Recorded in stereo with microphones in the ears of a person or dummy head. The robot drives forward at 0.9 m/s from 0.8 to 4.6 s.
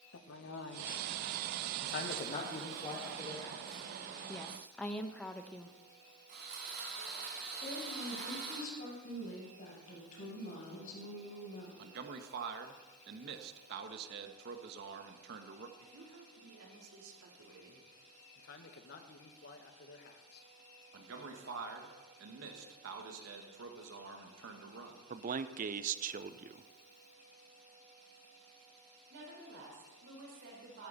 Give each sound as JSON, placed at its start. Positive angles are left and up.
{"t": 0.1, "sound": "a woman speaking", "side_deg": 65, "distance_m": 1.5}
{"t": 1.8, "sound": "a man speaking", "side_deg": 65, "distance_m": 0.9}
{"t": 4.3, "sound": "a woman speaking", "side_deg": 15, "distance_m": 0.6}
{"t": 6.3, "sound": "sawing", "side_deg": -55, "distance_m": 4.0}
{"t": 7.6, "sound": "a woman speaking", "side_deg": 45, "distance_m": 6.0}
{"t": 11.8, "sound": "a man speaking", "side_deg": -55, "distance_m": 1.3}
{"t": 15.8, "sound": "a woman speaking", "side_deg": -80, "distance_m": 3.5}
{"t": 18.4, "sound": "a man speaking", "side_deg": 55, "distance_m": 1.4}
{"t": 20.9, "sound": "a man speaking", "side_deg": -70, "distance_m": 1.6}
{"t": 25.1, "sound": "a man speaking", "side_deg": -40, "distance_m": 0.5}
{"t": 29.1, "sound": "a woman speaking", "side_deg": -70, "distance_m": 4.5}